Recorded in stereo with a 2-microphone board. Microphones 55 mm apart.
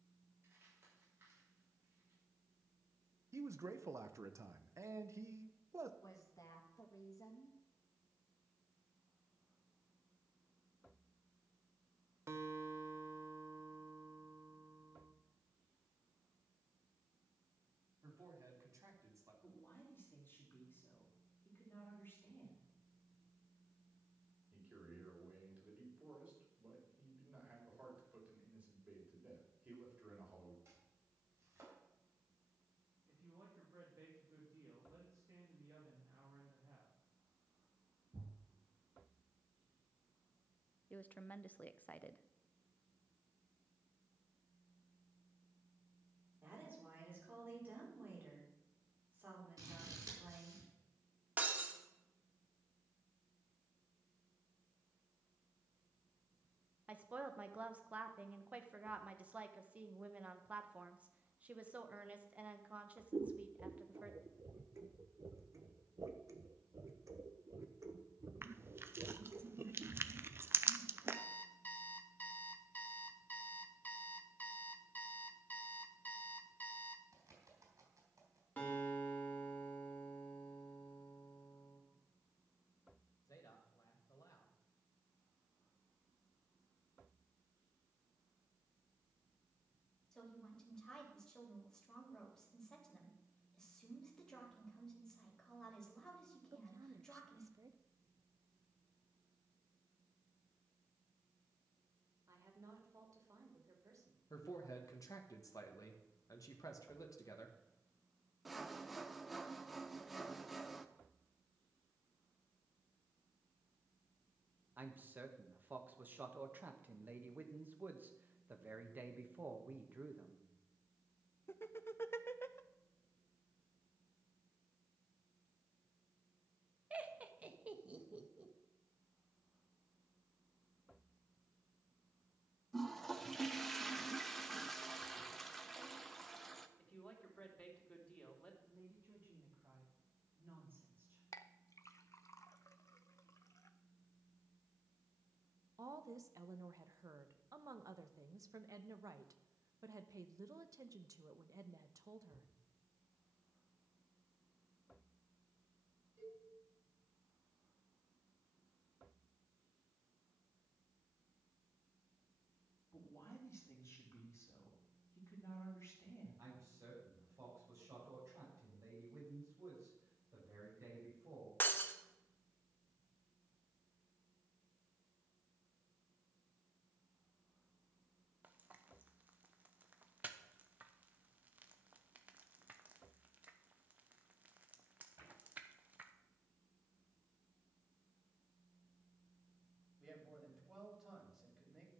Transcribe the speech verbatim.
He was grateful after a time, and he was. Was that the reason? Her forehead contracted slightly. But why these things should be so, he could not understand. He carried her away into the deep forest, but he did not have the heart to put an innocent babe to death. He left her in a hollow. If you want your bread baked a good deal, let it stand in the oven an hour and a half. He was tremendously excited. That is why it is called a dumbwaiter, Solomon John explained. I spoiled my gloves clapping and quite forgot my dislike of seeing women on platforms. She was so earnest and unconscious and sweet after the first. Zadok laughed aloud. So he went and tied his children with strong ropes and said to them, "As soon as the Draken comes in sight, call out as loud as you can, Draken!" whispered. I have not a fault to find with her person. Her forehead contracted slightly, and she pressed her lips together. I'm certain a fox was shot or trapped in Lady Widden's woods the very day before we drew them. If you like your bread baked a good deal, let... Lady Georgina cried, "Nonsense, child." All this Eleanor had heard, among other things, from Edna Wright, but had paid little attention to it when Edna had told her. But why these things should be so, he could not understand. I'm certain a fox was shot or trapped in Lady Widden's woods the very day before. We have more than twelve tons and could make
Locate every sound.
0.4 s crumpling: 45° right (ahead or behind), 6.5 m
3.3 s a man speaking: 60° right (ahead or behind), 1.0 m
6.0 s a woman speaking: 85° left, 2 m
12.3 s a guitar: 50° right (ahead or behind), 1.1 m
18.0 s a man speaking: 65° right (ahead or behind), 3 m
19.4 s a man speaking: 40° left (ahead or behind), 3.5 m
24.5 s a man speaking: 25° right (ahead or behind), 5 m
30.6 s chopping: 55° right (ahead or behind), 4 m
33.1 s a man speaking: 60° right (ahead or behind), 3 m
38.1 s a thud: 85° right, 7.5 m
40.9 s a woman speaking: 30° left (ahead or behind), 0.6 m
46.4 s a woman speaking: 35° right (ahead or behind), 5 m
49.6 s scissors: 85° right, 5 m
51.4 s breaking glass: 30° right (ahead or behind), 2.0 m
56.9 s a woman speaking: 25° right (ahead or behind), 1.3 m
63.1 s scissors: 60° right (ahead or behind), 1.1 m
68.4 s crushing: 45° right (ahead or behind), 0.6 m
71.1 s an alarm clock: 30° left (ahead or behind), 1.0 m
77.1 s a bird: 65° right (ahead or behind), 3.5 m
78.6 s a guitar: 30° left (ahead or behind), 3 m
83.2 s a man speaking: 80° left, 2.5 m
90.1 s a woman speaking: 10° left (ahead or behind), 3.5 m
96.5 s a woman speaking: 75° right (ahead or behind), 0.9 m
102.3 s a woman speaking: 65° right (ahead or behind), 3 m
104.3 s a man speaking: 75° left (ahead or behind), 1.5 m
108.5 s sawing: centre (ahead or behind), 0.9 m
114.8 s a man speaking: 30° right (ahead or behind), 1.5 m
121.5 s laughter: 45° left (ahead or behind), 0.8 m
126.9 s laughter: 25° right (ahead or behind), 1.4 m
132.7 s a toilet flushing: 5° left (ahead or behind), 0.9 m
136.8 s a man speaking: 25° left (ahead or behind), 3 m
138.6 s a woman speaking: 40° right (ahead or behind), 4 m
141.3 s a clink: 65° left (ahead or behind), 0.7 m
145.8 s a woman speaking: 75° right (ahead or behind), 1.0 m
152.3 s a thud: 75° right (ahead or behind), 4.5 m
156.2 s a cowbell: 50° right (ahead or behind), 5 m
162.9 s a man speaking: 50° left (ahead or behind), 4 m
166.4 s a man speaking: 55° right (ahead or behind), 6 m
171.6 s breaking glass: 35° left (ahead or behind), 1.1 m
178.4 s frying: 30° right (ahead or behind), 1.0 m
185.2 s a cupboard door: 80° right, 7.5 m
190.0 s a man speaking: 5° right (ahead or behind), 4 m